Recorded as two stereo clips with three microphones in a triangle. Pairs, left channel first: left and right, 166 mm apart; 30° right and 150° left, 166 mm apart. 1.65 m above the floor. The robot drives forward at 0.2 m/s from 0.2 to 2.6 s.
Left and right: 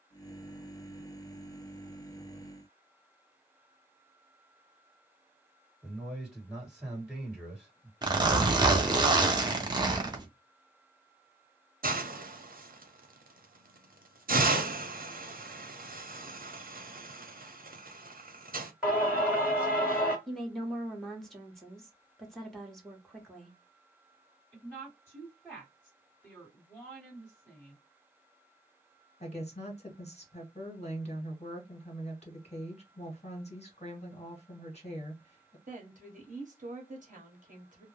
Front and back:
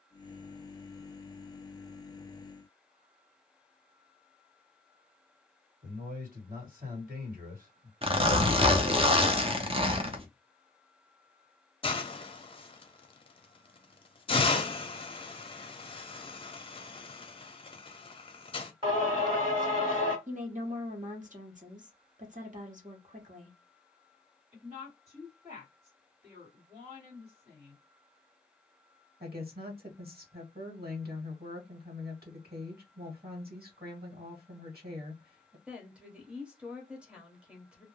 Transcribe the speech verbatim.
The noise did not sound dangerous. He made no more remonstrances, but set about his work quickly. If not too fast, they are one and the same. Against not, said Missus Pepper, laying down her work and coming up to the cage, while Phronsie, scrambling off from her chair. Then through the east door of the town came three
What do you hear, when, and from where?
5.8 s a man speaking: 175° right, 1.6 m
8.0 s a zipper: 150° right, 0.6 m
11.8 s a hiss: 85° right, 0.6 m
18.8 s singing: 175° right, 1.9 m
20.3 s a woman speaking: 175° left, 0.9 m
24.5 s a woman speaking: 165° right, 1.5 m
29.2 s a woman speaking: 135° left, 1.2 m
35.7 s a woman speaking: 125° right, 1.0 m